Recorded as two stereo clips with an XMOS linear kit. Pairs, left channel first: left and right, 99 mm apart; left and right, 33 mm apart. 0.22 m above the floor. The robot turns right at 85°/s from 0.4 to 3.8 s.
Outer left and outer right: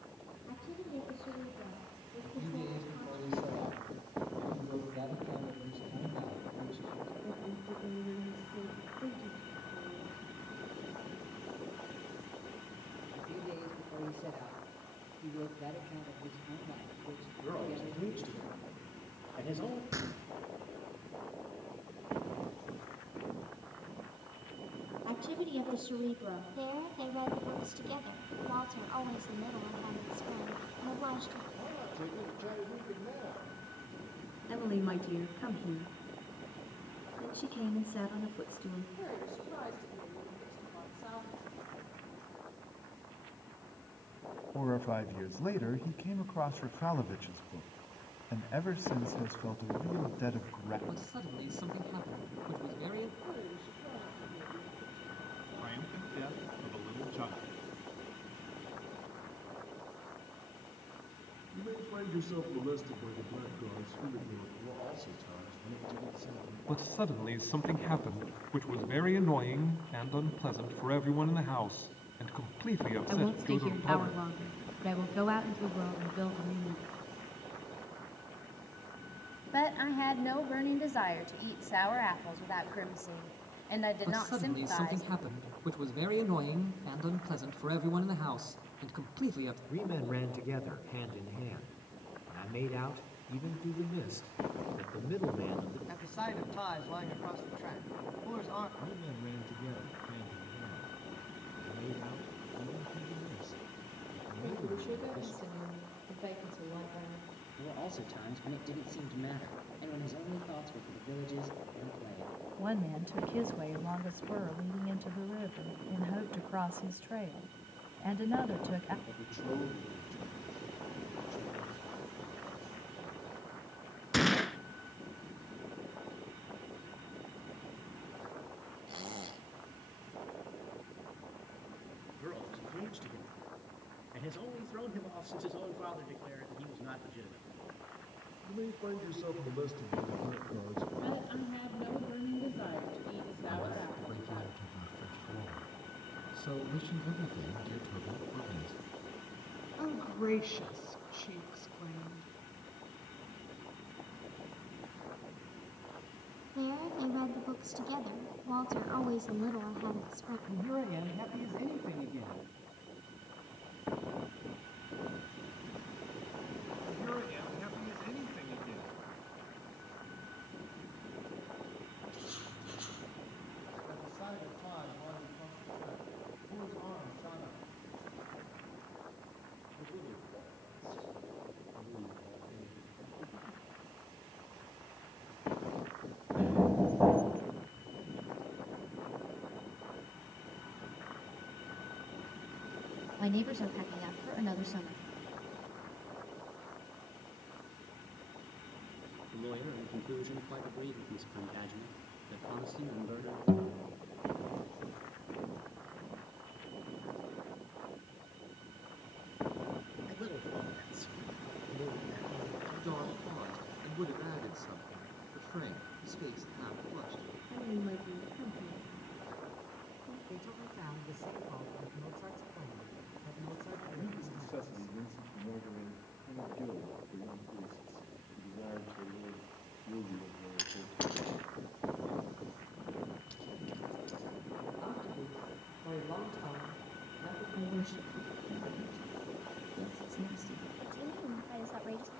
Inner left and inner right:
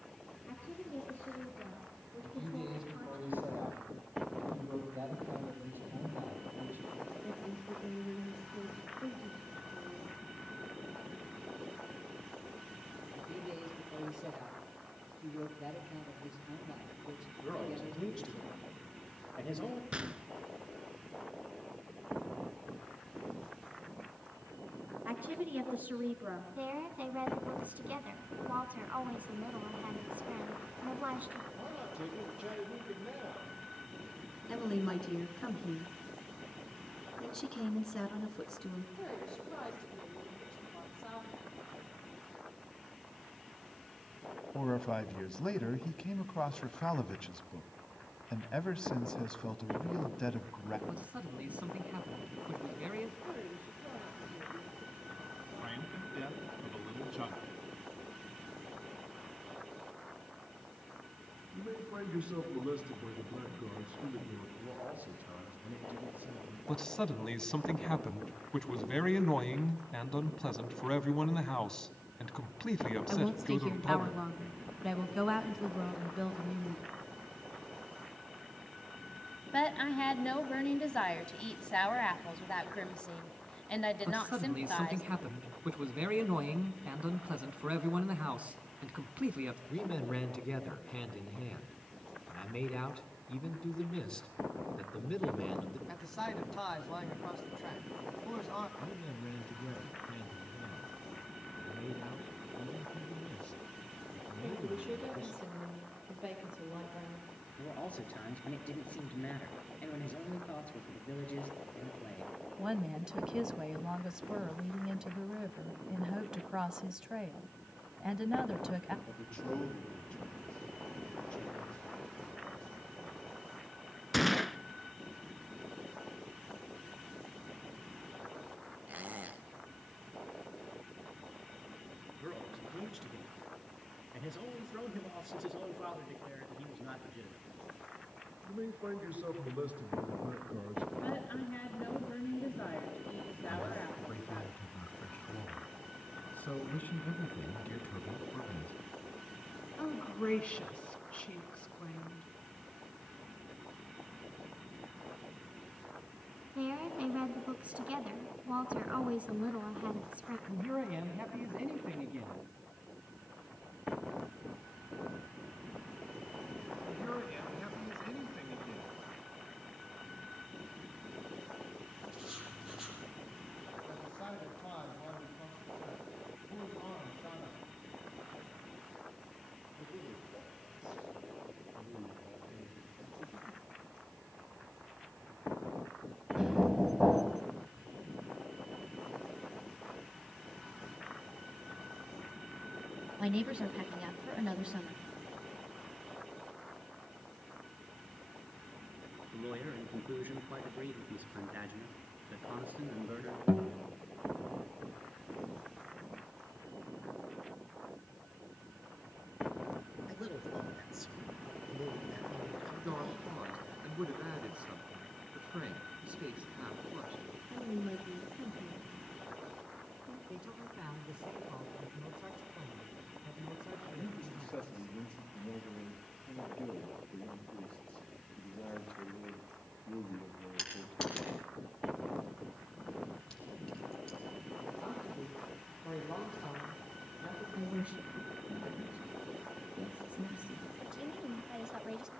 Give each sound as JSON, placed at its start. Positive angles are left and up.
{"t": 0.5, "sound": "a woman speaking", "azimuth_deg": 40, "distance_m": 4.5}
{"t": 2.2, "sound": "a man speaking", "azimuth_deg": 150, "distance_m": 9.5}
{"t": 7.2, "sound": "a woman speaking", "side_deg": 0, "distance_m": 4.0}
{"t": 13.2, "sound": "a man speaking", "side_deg": -15, "distance_m": 5.0}
{"t": 17.4, "sound": "a man speaking", "side_deg": 15, "distance_m": 6.5}
{"t": 19.9, "sound": "a gunshot", "side_deg": -30, "distance_m": 0.6}
{"t": 25.1, "sound": "a woman speaking", "side_deg": -55, "distance_m": 3.5}
{"t": 26.6, "sound": "a woman speaking", "side_deg": -50, "distance_m": 2.5}
{"t": 31.6, "sound": "a man speaking", "side_deg": -25, "distance_m": 7.5}
{"t": 34.5, "sound": "a woman speaking", "side_deg": 20, "distance_m": 3.0}
{"t": 38.9, "sound": "a woman speaking", "side_deg": 20, "distance_m": 10.0}
{"t": 44.5, "sound": "a man speaking", "side_deg": 25, "distance_m": 1.0}
{"t": 50.9, "sound": "a man speaking", "side_deg": -45, "distance_m": 1.7}
{"t": 53.2, "sound": "a woman speaking", "side_deg": -55, "distance_m": 4.5}
{"t": 55.6, "sound": "a man speaking", "side_deg": -20, "distance_m": 1.8}
{"t": 61.5, "sound": "a man speaking", "side_deg": -35, "distance_m": 3.5}
{"t": 64.6, "sound": "a man speaking", "side_deg": -50, "distance_m": 9.0}
{"t": 66.7, "sound": "a man speaking", "side_deg": 20, "distance_m": 1.4}
{"t": 73.1, "sound": "a woman speaking", "side_deg": -10, "distance_m": 2.0}
{"t": 79.5, "sound": "a woman speaking", "side_deg": 30, "distance_m": 1.3}
{"t": 84.0, "sound": "a man speaking", "side_deg": -40, "distance_m": 1.9}
{"t": 89.7, "sound": "a man speaking", "side_deg": 25, "distance_m": 2.5}
{"t": 95.9, "sound": "a man speaking", "side_deg": 10, "distance_m": 2.0}
{"t": 98.8, "sound": "a man speaking", "side_deg": 35, "distance_m": 2.5}
{"t": 104.4, "sound": "a woman speaking", "side_deg": -25, "distance_m": 6.5}
{"t": 107.6, "sound": "a man speaking", "side_deg": 45, "distance_m": 3.0}
{"t": 112.6, "sound": "a woman speaking", "side_deg": -20, "distance_m": 1.0}
{"t": 119.1, "sound": "a man speaking", "side_deg": 30, "distance_m": 4.5}
{"t": 124.1, "sound": "a gunshot", "side_deg": 0, "distance_m": 0.5}
{"t": 128.9, "sound": "a squeak", "side_deg": -60, "distance_m": 1.2}
{"t": 132.2, "sound": "a man speaking", "side_deg": -5, "distance_m": 4.0}
{"t": 138.4, "sound": "a man speaking", "side_deg": -50, "distance_m": 3.0}
{"t": 141.0, "sound": "a woman speaking", "side_deg": 50, "distance_m": 2.5}
{"t": 143.5, "sound": "a man speaking", "side_deg": 55, "distance_m": 2.5}
{"t": 149.8, "sound": "a woman speaking", "side_deg": 35, "distance_m": 2.5}
{"t": 156.6, "sound": "a woman speaking", "side_deg": -40, "distance_m": 2.5}
{"t": 160.5, "sound": "a man speaking", "side_deg": -35, "distance_m": 2.0}
{"t": 166.8, "sound": "a man speaking", "side_deg": 0, "distance_m": 3.0}
{"t": 172.1, "sound": "writing", "side_deg": -10, "distance_m": 8.5}
{"t": 173.9, "sound": "a man speaking", "side_deg": 40, "distance_m": 5.5}
{"t": 179.8, "sound": "a man speaking", "side_deg": -20, "distance_m": 5.0}
{"t": 186.4, "sound": "knocking", "side_deg": -15, "distance_m": 1.0}
{"t": 193.2, "sound": "a woman speaking", "side_deg": -35, "distance_m": 1.6}
{"t": 199.3, "sound": "a man speaking", "side_deg": -60, "distance_m": 2.5}
{"t": 203.5, "sound": "a guitar", "side_deg": -55, "distance_m": 3.0}
{"t": 210.1, "sound": "a man speaking", "side_deg": -10, "distance_m": 2.5}
{"t": 212.8, "sound": "a woman speaking", "side_deg": -40, "distance_m": 3.0}
{"t": 217.5, "sound": "a woman speaking", "side_deg": -20, "distance_m": 2.5}
{"t": 220.3, "sound": "a man speaking", "side_deg": -30, "distance_m": 3.0}
{"t": 223.9, "sound": "a man speaking", "side_deg": 30, "distance_m": 4.0}
{"t": 230.6, "sound": "crushing", "side_deg": 15, "distance_m": 7.0}
{"t": 234.8, "sound": "a woman speaking", "side_deg": 0, "distance_m": 6.5}
{"t": 237.5, "sound": "a woman speaking", "side_deg": -35, "distance_m": 4.0}
{"t": 240.8, "sound": "a woman speaking", "side_deg": -20, "distance_m": 1.3}